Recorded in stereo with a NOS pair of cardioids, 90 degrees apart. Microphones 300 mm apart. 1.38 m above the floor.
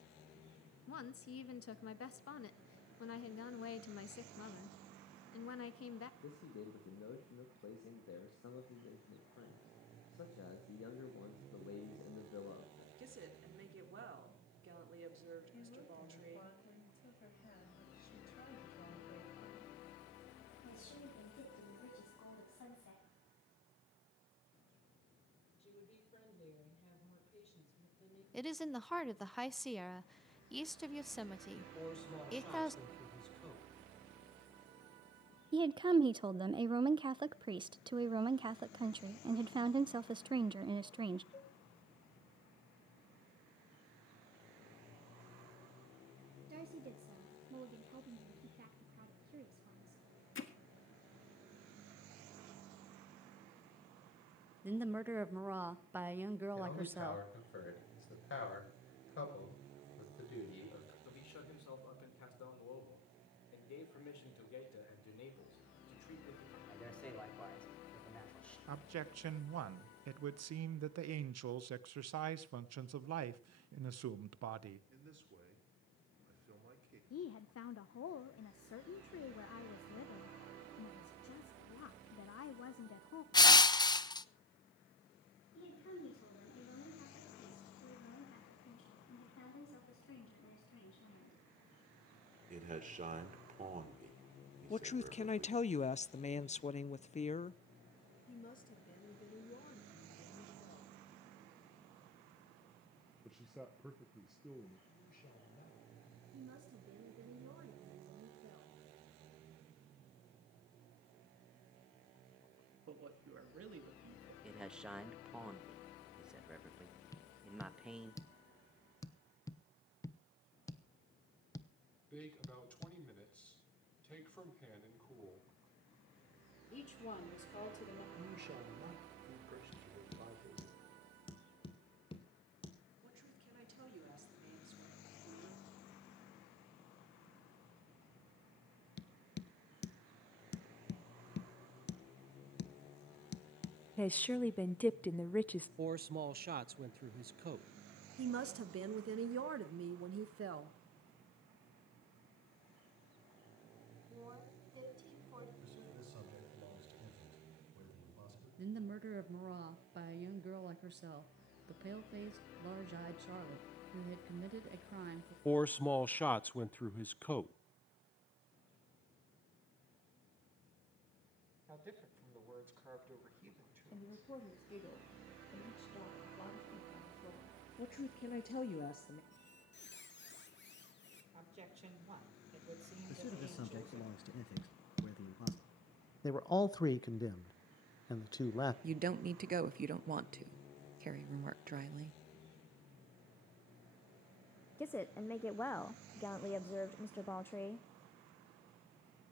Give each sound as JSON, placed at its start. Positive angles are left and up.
{"t": 0.9, "sound": "a woman speaking", "azimuth_deg": 50, "distance_m": 1.3}
{"t": 6.2, "sound": "a man speaking", "azimuth_deg": 55, "distance_m": 2.5}
{"t": 13.0, "sound": "a woman speaking", "azimuth_deg": -40, "distance_m": 4.0}
{"t": 15.5, "sound": "a woman speaking", "azimuth_deg": 30, "distance_m": 6.5}
{"t": 20.6, "sound": "a woman speaking", "azimuth_deg": 60, "distance_m": 7.5}
{"t": 25.6, "sound": "a woman speaking", "azimuth_deg": 20, "distance_m": 7.5}
{"t": 28.3, "sound": "a woman speaking", "azimuth_deg": 0, "distance_m": 0.6}
{"t": 31.8, "sound": "a man speaking", "azimuth_deg": 0, "distance_m": 6.0}
{"t": 35.5, "sound": "a woman speaking", "azimuth_deg": -15, "distance_m": 0.7}
{"t": 41.3, "sound": "a cowbell", "azimuth_deg": 25, "distance_m": 2.0}
{"t": 46.5, "sound": "a woman speaking", "azimuth_deg": -30, "distance_m": 1.8}
{"t": 50.4, "sound": "hammering", "azimuth_deg": 45, "distance_m": 1.8}
{"t": 54.6, "sound": "a woman speaking", "azimuth_deg": -5, "distance_m": 1.4}
{"t": 56.5, "sound": "a man speaking", "azimuth_deg": 45, "distance_m": 8.5}
{"t": 61.0, "sound": "a man speaking", "azimuth_deg": 70, "distance_m": 4.5}
{"t": 66.7, "sound": "a man speaking", "azimuth_deg": 5, "distance_m": 5.0}
{"t": 68.7, "sound": "a man speaking", "azimuth_deg": -60, "distance_m": 1.2}
{"t": 74.9, "sound": "a man speaking", "azimuth_deg": -40, "distance_m": 4.0}
{"t": 77.1, "sound": "a woman speaking", "azimuth_deg": 50, "distance_m": 0.8}
{"t": 83.3, "sound": "crushing", "azimuth_deg": 15, "distance_m": 0.6}
{"t": 85.5, "sound": "a woman speaking", "azimuth_deg": 45, "distance_m": 9.0}
{"t": 92.5, "sound": "a man speaking", "azimuth_deg": -25, "distance_m": 3.5}
{"t": 94.7, "sound": "a woman speaking", "azimuth_deg": 25, "distance_m": 0.6}
{"t": 98.3, "sound": "a woman speaking", "azimuth_deg": 25, "distance_m": 2.5}
{"t": 103.2, "sound": "a man speaking", "azimuth_deg": 0, "distance_m": 1.5}
{"t": 104.9, "sound": "a man speaking", "azimuth_deg": 30, "distance_m": 7.5}
{"t": 106.3, "sound": "a woman speaking", "azimuth_deg": -50, "distance_m": 2.5}
{"t": 112.9, "sound": "a man speaking", "azimuth_deg": -50, "distance_m": 3.5}
{"t": 114.4, "sound": "a man speaking", "azimuth_deg": -5, "distance_m": 1.6}
{"t": 117.1, "sound": "tapping", "azimuth_deg": 10, "distance_m": 0.9}
{"t": 122.1, "sound": "a man speaking", "azimuth_deg": 5, "distance_m": 7.0}
{"t": 126.7, "sound": "a woman speaking", "azimuth_deg": 25, "distance_m": 5.0}
{"t": 128.2, "sound": "a man speaking", "azimuth_deg": -35, "distance_m": 3.5}
{"t": 129.7, "sound": "tapping", "azimuth_deg": 15, "distance_m": 3.0}
{"t": 133.0, "sound": "a woman speaking", "azimuth_deg": -45, "distance_m": 5.5}
{"t": 139.0, "sound": "tapping", "azimuth_deg": 35, "distance_m": 0.8}
{"t": 144.0, "sound": "a woman speaking", "azimuth_deg": 5, "distance_m": 0.6}
{"t": 145.8, "sound": "a man speaking", "azimuth_deg": -30, "distance_m": 0.6}
{"t": 148.2, "sound": "a woman speaking", "azimuth_deg": -50, "distance_m": 1.7}
{"t": 154.1, "sound": "a woman speaking", "azimuth_deg": -15, "distance_m": 10.0}
{"t": 155.6, "sound": "a man speaking", "azimuth_deg": -70, "distance_m": 5.5}
{"t": 158.6, "sound": "a woman speaking", "azimuth_deg": -35, "distance_m": 1.1}
{"t": 165.4, "sound": "a man speaking", "azimuth_deg": 5, "distance_m": 0.5}
{"t": 171.7, "sound": "a man speaking", "azimuth_deg": -5, "distance_m": 8.5}
{"t": 173.9, "sound": "a woman speaking", "azimuth_deg": 20, "distance_m": 2.5}
{"t": 177.8, "sound": "a woman speaking", "azimuth_deg": 30, "distance_m": 1.6}
{"t": 179.3, "sound": "a squeak", "azimuth_deg": 35, "distance_m": 2.0}
{"t": 181.3, "sound": "a man speaking", "azimuth_deg": -20, "distance_m": 4.0}
{"t": 183.1, "sound": "a man speaking", "azimuth_deg": 50, "distance_m": 1.0}
{"t": 184.6, "sound": "tapping", "azimuth_deg": -10, "distance_m": 0.7}
{"t": 186.2, "sound": "a man speaking", "azimuth_deg": 10, "distance_m": 0.8}
{"t": 188.8, "sound": "a woman speaking", "azimuth_deg": -30, "distance_m": 0.8}
{"t": 194.8, "sound": "a woman speaking", "azimuth_deg": 5, "distance_m": 0.5}